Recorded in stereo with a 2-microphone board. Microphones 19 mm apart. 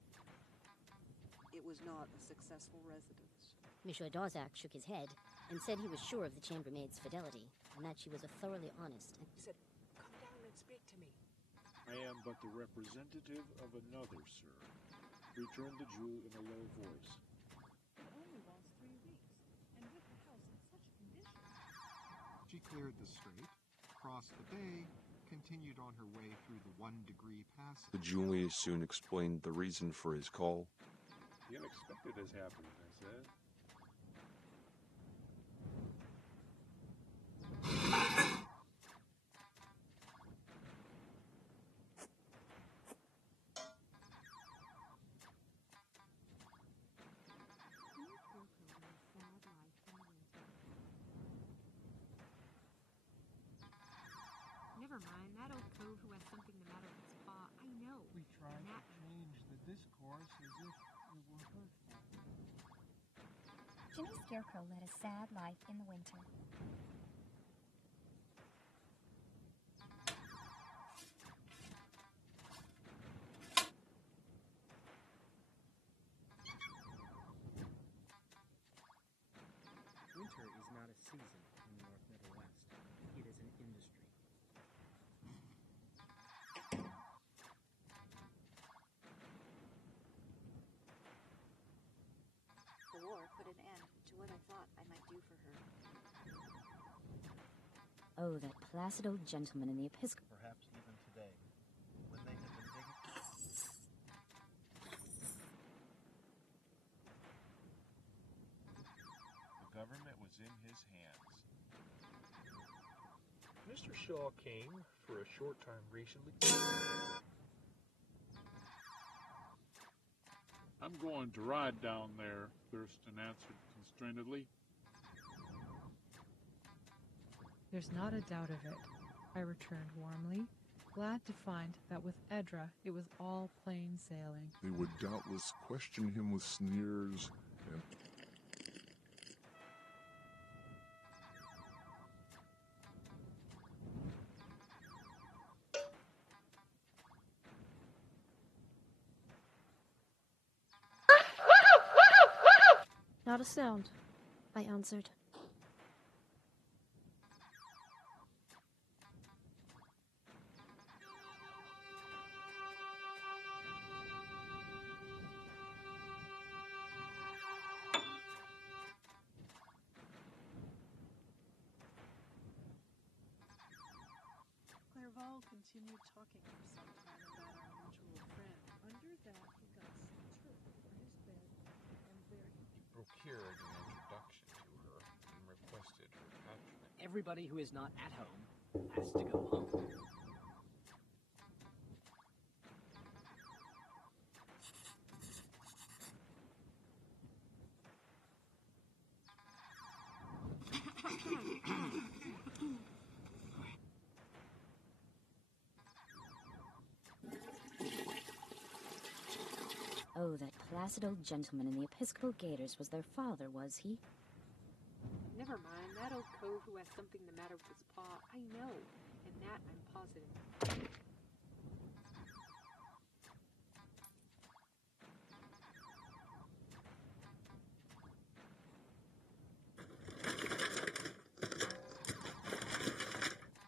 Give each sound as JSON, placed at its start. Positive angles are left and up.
{"t": 1.5, "sound": "a woman speaking", "side_deg": -25}
{"t": 3.8, "sound": "a woman speaking", "side_deg": 5}
{"t": 9.4, "sound": "a woman speaking", "side_deg": -5}
{"t": 11.9, "sound": "a man speaking", "side_deg": 75}
{"t": 18.0, "sound": "a woman speaking", "side_deg": 85}
{"t": 22.5, "sound": "a man speaking", "side_deg": -70}
{"t": 27.9, "sound": "a man speaking", "side_deg": -15}
{"t": 31.5, "sound": "a man speaking", "side_deg": -70}
{"t": 37.6, "sound": "dishes clattering", "side_deg": -40}
{"t": 42.0, "sound": "footsteps", "side_deg": 15}
{"t": 43.6, "sound": "a cowbell", "side_deg": 15}
{"t": 47.9, "sound": "a woman speaking", "side_deg": 50}
{"t": 54.8, "sound": "a woman speaking", "side_deg": 20}
{"t": 58.1, "sound": "a man speaking", "side_deg": 60}
{"t": 63.9, "sound": "a woman speaking", "side_deg": 45}
{"t": 70.1, "sound": "a squeak", "side_deg": 15}
{"t": 76.5, "sound": "a squeak", "side_deg": -45}
{"t": 80.1, "sound": "a man speaking", "side_deg": -90}
{"t": 85.2, "sound": "an explosion", "side_deg": 35}
{"t": 86.5, "sound": "a door slam", "side_deg": 0}
{"t": 92.9, "sound": "a woman speaking", "side_deg": -55}
{"t": 98.2, "sound": "a woman speaking", "side_deg": 60}
{"t": 100.3, "sound": "a man speaking", "side_deg": 45}
{"t": 103.0, "sound": "keys jangling", "side_deg": -15}
{"t": 104.8, "sound": "keys jangling", "side_deg": -15}
{"t": 109.6, "sound": "a man speaking", "side_deg": -80}
{"t": 113.7, "sound": "a man speaking", "side_deg": -80}
{"t": 116.4, "sound": "a chime", "side_deg": 80}
{"t": 120.8, "sound": "a man speaking", "side_deg": -85}
{"t": 127.7, "sound": "a woman speaking", "side_deg": -10}
{"t": 134.6, "sound": "a man speaking", "side_deg": 25}
{"t": 137.9, "sound": "crushing", "side_deg": -30}
{"t": 139.5, "sound": "a trumpet", "side_deg": -20}
{"t": 145.7, "sound": "a cowbell", "side_deg": -45}
{"t": 151.1, "sound": "a scream", "side_deg": 10}
{"t": 153.3, "sound": "a woman speaking", "side_deg": -20}
{"t": 155.3, "sound": "a gunshot", "side_deg": -45}
{"t": 161.0, "sound": "a violin", "side_deg": -60}
{"t": 167.9, "sound": "a piano", "side_deg": 30}
{"t": 174.9, "sound": "a woman speaking", "side_deg": -10}
{"t": 178.8, "sound": "a woman speaking", "side_deg": -55}
{"t": 182.8, "sound": "a man speaking", "side_deg": -60}
{"t": 187.0, "sound": "a man speaking", "side_deg": -70}
{"t": 188.7, "sound": "knocking", "side_deg": 5}
{"t": 194.6, "sound": "writing", "side_deg": 5}
{"t": 200.6, "sound": "throat clearing", "side_deg": 50}
{"t": 207.2, "sound": "a toilet flushing", "side_deg": -15}
{"t": 210.2, "sound": "a woman speaking", "side_deg": -35}
{"t": 215.3, "sound": "a woman speaking", "side_deg": 65}
{"t": 220.6, "sound": "a gunshot", "side_deg": 55}
{"t": 224.0, "sound": "a dropped coin", "side_deg": 50}
{"t": 229.8, "sound": "a drawer", "side_deg": 30}